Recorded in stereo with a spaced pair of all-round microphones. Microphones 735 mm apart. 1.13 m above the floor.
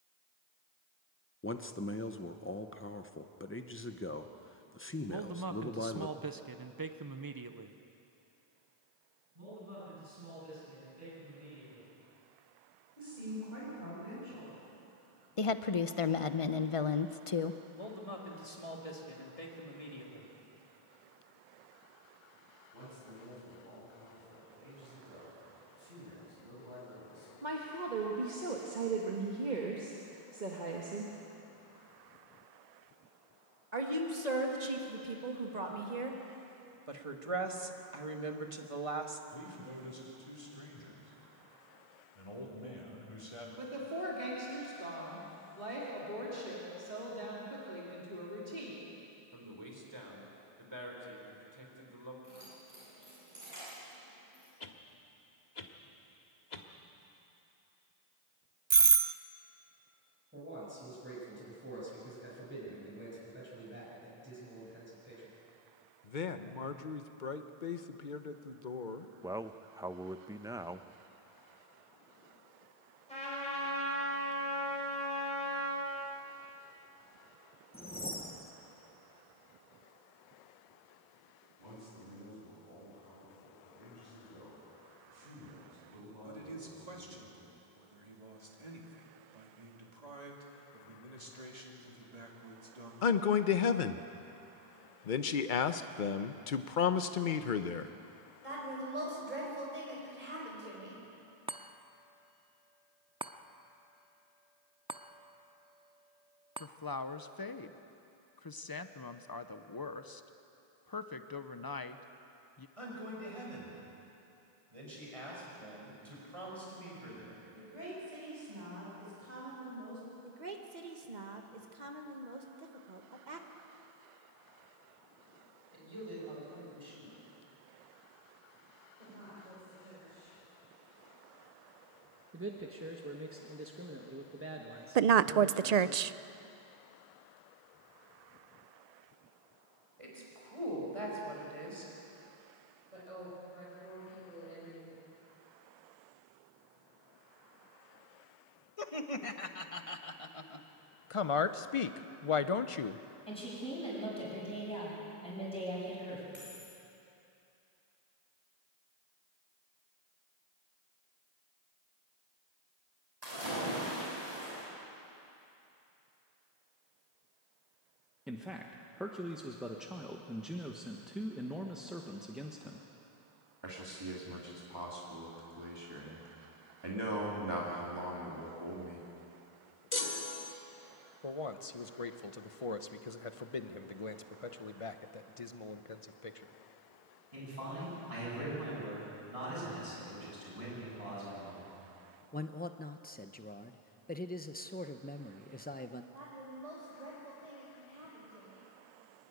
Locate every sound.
1.4 s a man speaking: 15° left (ahead or behind), 0.9 m
5.1 s a man speaking: 30° right (ahead or behind), 0.7 m
9.3 s a man speaking: 40° right (ahead or behind), 9.5 m
13.0 s a woman speaking: 75° right (ahead or behind), 6.5 m
15.4 s a woman speaking: 45° left (ahead or behind), 0.8 m
17.8 s a man speaking: 45° left (ahead or behind), 2.5 m
22.7 s a man speaking: 75° right (ahead or behind), 8 m
27.4 s a woman speaking: 65° right (ahead or behind), 1.6 m
33.7 s a woman speaking: 60° right (ahead or behind), 2 m
36.9 s a woman speaking: 45° right (ahead or behind), 1.4 m
39.3 s a man speaking: 40° left (ahead or behind), 4 m
43.6 s a woman speaking: 65° right (ahead or behind), 3.5 m
49.3 s a man speaking: 35° right (ahead or behind), 4 m
52.2 s keys jangling: 65° right (ahead or behind), 8.5 m
54.6 s a whoosh: 60° left (ahead or behind), 1.3 m
58.7 s a doorbell: 40° right (ahead or behind), 0.5 m
60.3 s a man speaking: 15° right (ahead or behind), 5.5 m
66.0 s a man speaking: 75° left (ahead or behind), 1.1 m
69.2 s a man speaking: 5° right (ahead or behind), 0.6 m
73.1 s a trumpet: 10° left (ahead or behind), 5.5 m
77.7 s a whoosh: 10° left (ahead or behind), 1.1 m
81.6 s a man speaking: 85° right, 9.5 m
86.2 s a man speaking: 55° right (ahead or behind), 2.5 m
93.0 s a man speaking: 85° left, 0.8 m
98.4 s a woman speaking: 80° right, 5 m
101.5 s a chime: 10° right (ahead or behind), 0.6 m
106.6 s a woman speaking: 30° left (ahead or behind), 0.7 m
112.8 s a man speaking: 45° right (ahead or behind), 6 m
117.5 s a woman speaking: 65° right (ahead or behind), 8 m
120.2 s a woman speaking: 65° right (ahead or behind), 1.8 m
125.7 s a man speaking: 40° right (ahead or behind), 7.5 m
129.0 s a woman speaking: 75° right (ahead or behind), 6 m
132.3 s a man speaking: 15° right (ahead or behind), 1.2 m
134.9 s a woman speaking: 60° right (ahead or behind), 0.6 m
140.0 s a woman speaking: 45° right (ahead or behind), 4.5 m
142.9 s a woman speaking: 60° right (ahead or behind), 6 m
148.8 s laughter: 45° left (ahead or behind), 1.2 m
151.1 s a woman speaking: 45° left (ahead or behind), 0.6 m
153.3 s a woman speaking: 5° left (ahead or behind), 7.5 m
156.3 s a dropped coin: 70° right (ahead or behind), 6.5 m
163.2 s a splash: 55° right (ahead or behind), 8.5 m
168.3 s a man speaking: centre (ahead or behind), 1.2 m
173.6 s a man speaking: 30° right (ahead or behind), 2.5 m
179.9 s a chime: 65° left (ahead or behind), 1.6 m
181.2 s a man speaking: 45° left (ahead or behind), 0.9 m
187.3 s a man speaking: 45° right (ahead or behind), 8.5 m
192.3 s a man speaking: 10° left (ahead or behind), 0.8 m
196.1 s a woman speaking: 50° right (ahead or behind), 3 m